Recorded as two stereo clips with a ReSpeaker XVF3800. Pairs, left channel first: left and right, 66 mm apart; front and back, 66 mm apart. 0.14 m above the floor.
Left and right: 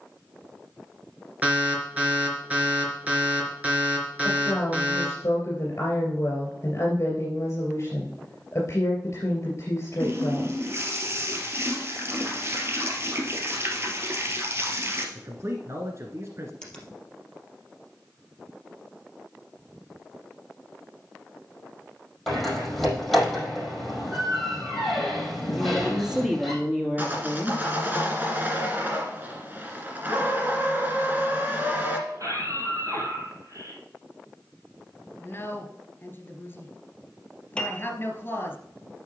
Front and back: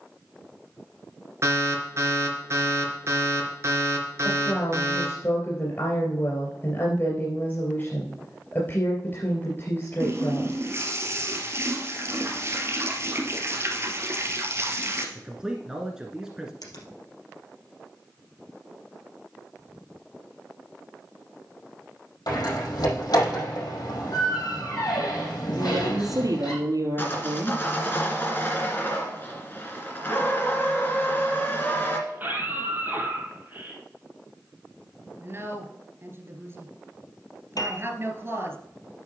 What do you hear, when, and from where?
1.4 s an alarm: 150° right, 3.5 m
4.2 s a woman speaking: 50° left, 3 m
10.0 s a running tap: 135° right, 1.9 m
15.2 s a man speaking: 105° right, 1.4 m
16.6 s a finger snap: 15° left, 3 m
22.3 s a door slam: straight ahead, 5 m
25.6 s a woman speaking: 170° right, 3.5 m
27.0 s sawing: 40° right, 2 m
32.1 s a scream: 120° right, 4 m
35.2 s a woman speaking: 140° left, 2 m
37.6 s a piano: 15° left, 1.3 m